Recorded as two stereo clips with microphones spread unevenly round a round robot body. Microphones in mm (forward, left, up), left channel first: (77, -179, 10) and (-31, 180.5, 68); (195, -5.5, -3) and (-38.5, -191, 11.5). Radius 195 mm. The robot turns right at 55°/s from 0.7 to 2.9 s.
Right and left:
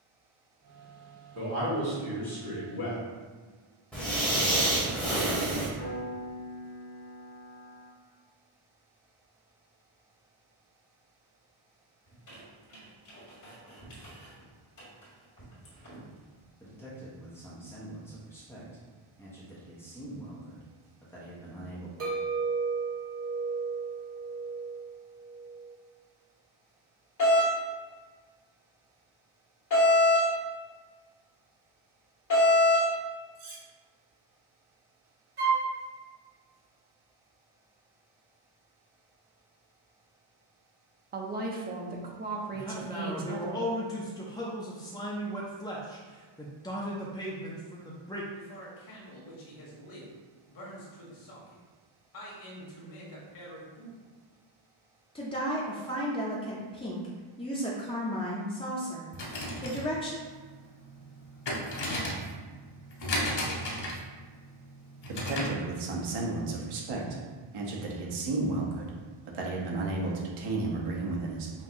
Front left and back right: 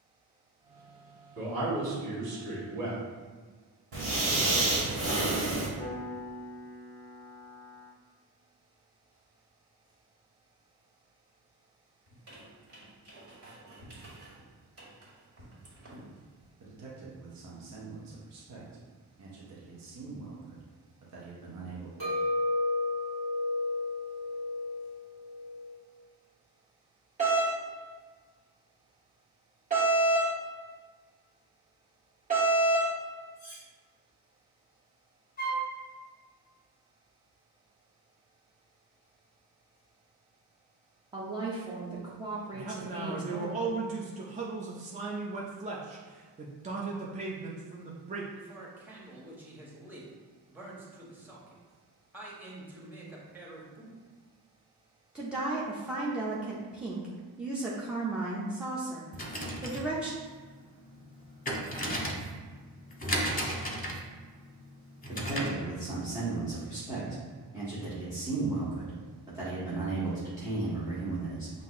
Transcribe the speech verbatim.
though I will steer straight west. The detective, with some semblance of respect, answered that he had seen Walker, but that he had been unable to. A life form that cooperates in needs. They were all reduced to huddles of slimy, wet flesh that dotted the pavement from the break. For a candle which he has lit burns to the socket, I aim to make a pair of boots. To dye a fine, delicate pink, use a carmine saucer. The direction. The detective, with some semblance of respect, answered that he had seen Wellgood, but that he had been unable to detain him or bring him within his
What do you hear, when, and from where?
1.4 s a man speaking: 155° left, 1.8 m; by 3.0 s 120° right, 1.8 m
3.9 s breathing: 160° right, 1.5 m
5.8 s a piano: 40° right, 0.9 m
12.1 s a squeak: 120° right, 1.9 m
16.6 s a man speaking: 150° right, 0.8 m
22.0 s a clink: 165° left, 1.7 m
27.2 s a doorbell: 80° right, 1.8 m
33.4 s cutlery clinking: 135° left, 1.5 m
35.4 s a flute: 110° left, 1.1 m
41.1 s a woman speaking: 160° left, 0.6 m
42.5 s a man speaking: 110° right, 0.5 m
48.4 s a man speaking: 55° right, 1.5 m
55.1 s a woman speaking: 50° right, 0.6 m
59.1 s a rattle: 25° right, 0.9 m
65.1 s a man speaking: 135° left, 1.0 m